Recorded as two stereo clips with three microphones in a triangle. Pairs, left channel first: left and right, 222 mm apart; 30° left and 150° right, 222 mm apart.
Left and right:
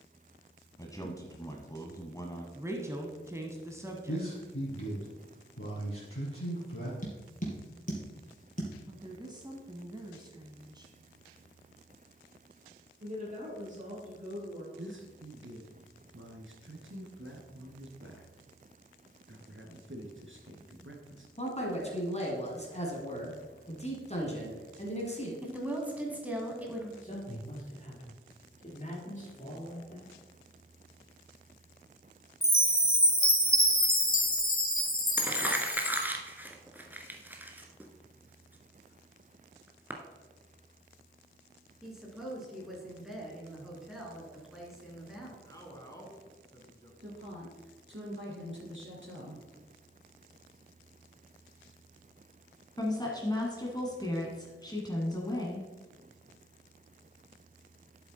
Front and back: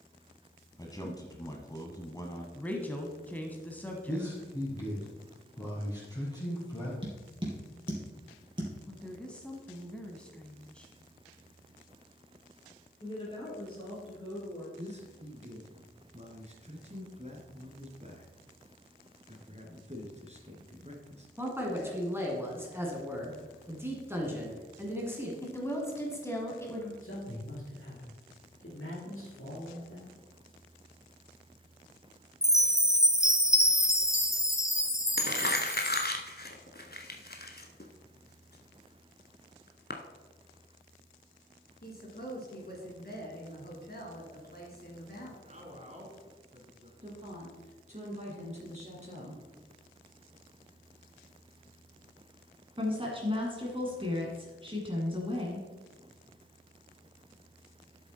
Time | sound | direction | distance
0.8 | a man speaking | 55° left | 1.1 m
2.5 | a woman speaking | 40° right | 1.0 m
4.1 | a man speaking | 100° left | 3.5 m
7.0 | tapping | 140° left | 3 m
8.9 | a woman speaking | 50° right | 1.1 m
13.0 | a woman speaking | 35° right | 5 m
14.8 | a man speaking | 95° right | 2 m
21.4 | a man speaking | 135° left | 2.0 m
25.4 | a woman speaking | 20° right | 1.6 m
27.0 | a man speaking | 35° left | 4.5 m
32.4 | a chime | 105° left | 1.2 m
35.2 | crumpling | 10° right | 1.0 m
41.8 | a woman speaking | straight ahead | 3 m
45.5 | a man speaking | 160° left | 2.5 m
47.0 | a woman speaking | 95° right | 3 m
52.8 | a woman speaking | 155° left | 1.6 m